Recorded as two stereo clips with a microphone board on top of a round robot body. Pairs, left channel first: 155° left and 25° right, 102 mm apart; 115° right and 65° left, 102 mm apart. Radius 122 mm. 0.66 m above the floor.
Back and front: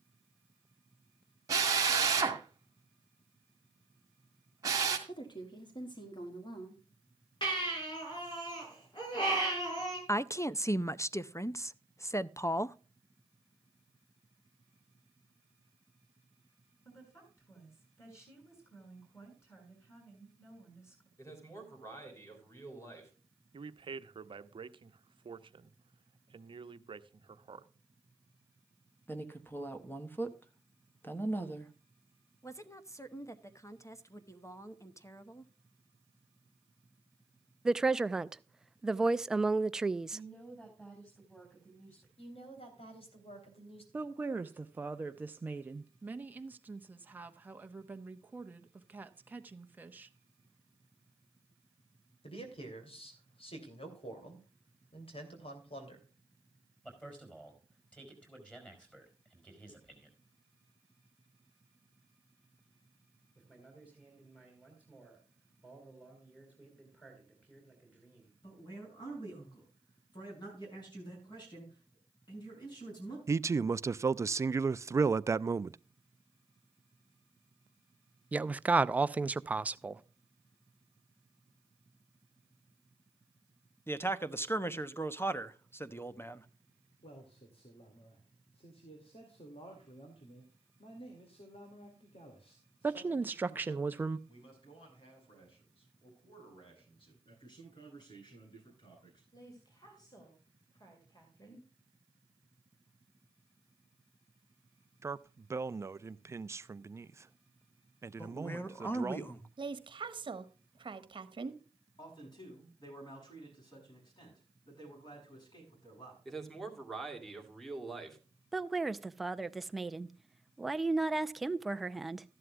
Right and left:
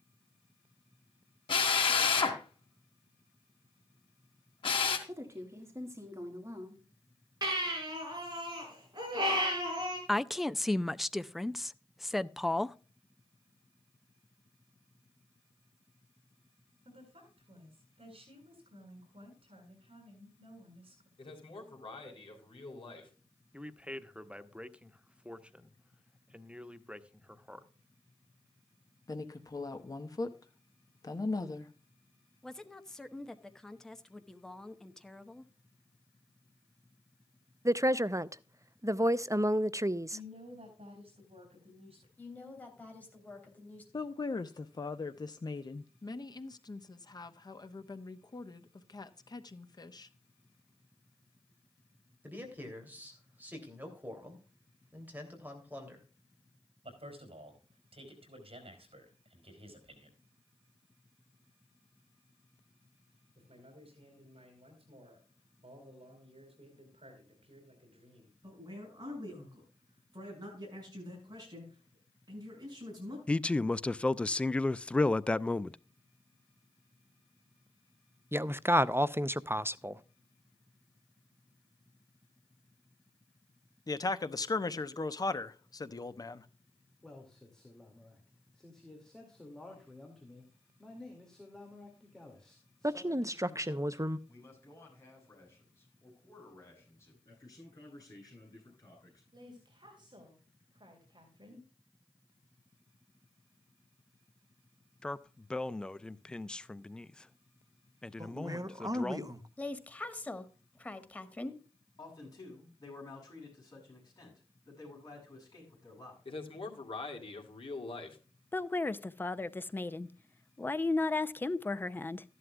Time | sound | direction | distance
1.5 | a drill | 80° right | 1.8 m
5.1 | a woman speaking | 125° left | 1.8 m
7.4 | a baby crying | 115° left | 5.5 m
10.1 | a woman speaking | 150° left | 0.5 m
16.9 | a woman speaking | 95° left | 7 m
21.2 | a man speaking | 140° right | 4.5 m
23.5 | a man speaking | 10° right | 0.9 m
29.1 | a woman speaking | 145° right | 1.2 m
32.4 | a woman speaking | 170° left | 1.1 m
37.6 | a woman speaking | 55° left | 0.5 m
40.1 | a woman speaking | 85° left | 5.5 m
42.2 | a woman speaking | 175° left | 3.5 m
43.9 | a woman speaking | 90° right | 0.7 m
46.0 | a woman speaking | 90° right | 1.1 m
52.2 | a man speaking | 140° left | 3 m
56.8 | a man speaking | 80° left | 4 m
63.4 | a man speaking | 85° left | 3.5 m
68.4 | a man speaking | 115° left | 6.5 m
73.3 | a man speaking | 45° right | 0.5 m
78.3 | a man speaking | 35° left | 0.6 m
83.9 | a man speaking | 145° right | 1.0 m
87.0 | a man speaking | 165° left | 2.5 m
92.8 | a woman speaking | 35° left | 0.6 m
94.3 | a man speaking | 175° right | 7 m
97.2 | a man speaking | 165° right | 10 m
99.3 | a woman speaking | 110° left | 3 m
105.0 | a man speaking | 40° right | 0.6 m
108.2 | a man speaking | 95° left | 1.2 m
109.6 | a woman speaking | 40° right | 1.4 m
112.0 | a man speaking | 165° right | 7.5 m
116.2 | a man speaking | 115° right | 2.5 m
118.5 | a woman speaking | 110° right | 0.7 m